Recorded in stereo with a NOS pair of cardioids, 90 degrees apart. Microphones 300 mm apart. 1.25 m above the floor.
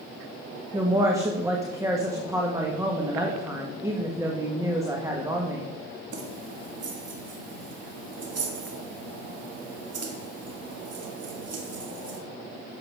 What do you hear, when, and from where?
0.7 s a woman speaking: 10° right, 1.4 m
6.1 s keys jangling: 55° right, 1.9 m